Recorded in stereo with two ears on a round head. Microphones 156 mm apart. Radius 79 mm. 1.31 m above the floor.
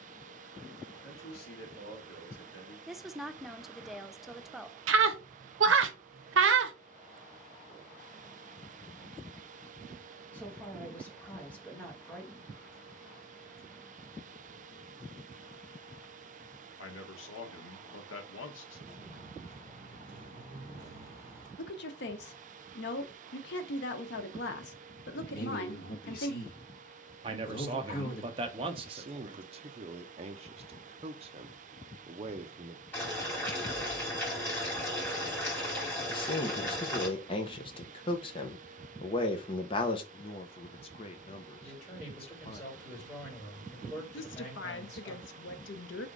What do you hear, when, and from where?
0.9 s a man speaking: 55° left (ahead or behind), 1.9 m
2.9 s a woman speaking: centre (ahead or behind), 0.5 m
4.9 s a scream: 75° right (ahead or behind), 0.8 m
10.3 s a woman speaking: 10° left (ahead or behind), 1.4 m
16.8 s a man speaking: 80° left, 1.1 m
18.9 s footsteps: 40° right (ahead or behind), 1.8 m; by 21.5 s 15° right (ahead or behind), 1.4 m
21.6 s a woman speaking: 70° left (ahead or behind), 0.8 m
25.3 s a man speaking: 50° left (ahead or behind), 1.4 m
27.2 s a man speaking: 30° right (ahead or behind), 0.7 m
28.9 s a man speaking: 35° right (ahead or behind), 0.6 m
32.9 s boiling: 10° left (ahead or behind), 3 m
36.1 s a man speaking: 30° left (ahead or behind), 0.8 m
40.1 s a man speaking: 30° left (ahead or behind), 0.7 m
41.6 s a man speaking: 15° left (ahead or behind), 3 m
44.1 s a woman speaking: 75° left (ahead or behind), 0.6 m